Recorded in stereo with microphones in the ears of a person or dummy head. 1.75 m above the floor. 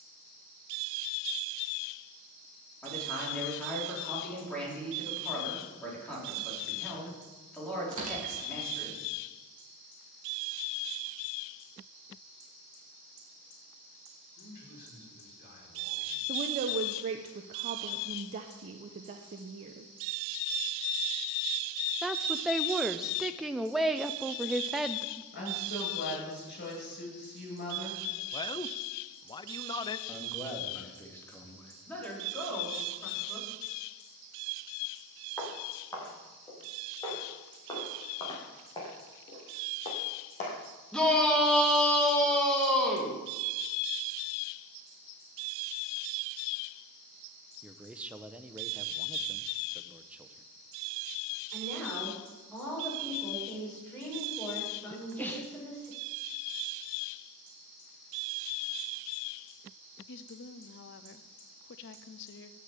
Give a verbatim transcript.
By the time they retired for coffee and brandy to the parlor where the conference was to be held, the Lord's ex-master The window was draped with cobwebs and dusty with the dust of years. That's what they were, sticking away up over his head. I'm so glad this choice suits you, Mother. Well, why do you not answer? I'm glad that I fixed Conway. Let her go, Crunchfoot. Goal! Your Grace shall at any rate have one of them, said Lord Chiltern. And now, all the people came streaming forth from the gates of the city. His gloom, however, which I consider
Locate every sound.
2.8 s a man speaking: 5° left (ahead or behind), 5 m
7.9 s tearing paper: 40° right (ahead or behind), 2.5 m
14.3 s a man speaking: 45° left (ahead or behind), 6 m
16.3 s a woman speaking: 30° right (ahead or behind), 0.7 m
22.0 s a woman speaking: 5° right (ahead or behind), 0.5 m
25.3 s a woman speaking: 55° left (ahead or behind), 8.5 m
28.3 s a man speaking: 20° left (ahead or behind), 0.6 m
30.1 s a man speaking: 10° left (ahead or behind), 2.5 m
31.8 s a woman speaking: 5° left (ahead or behind), 4.5 m
35.4 s footsteps: 10° left (ahead or behind), 7 m; by 40.6 s 35° left (ahead or behind), 4 m
40.9 s a shout: 5° left (ahead or behind), 2.5 m
47.6 s a man speaking: 10° right (ahead or behind), 0.9 m
51.5 s a woman speaking: 10° left (ahead or behind), 7.5 m
54.9 s a sneeze: 5° left (ahead or behind), 0.6 m
60.1 s a woman speaking: 55° left (ahead or behind), 0.8 m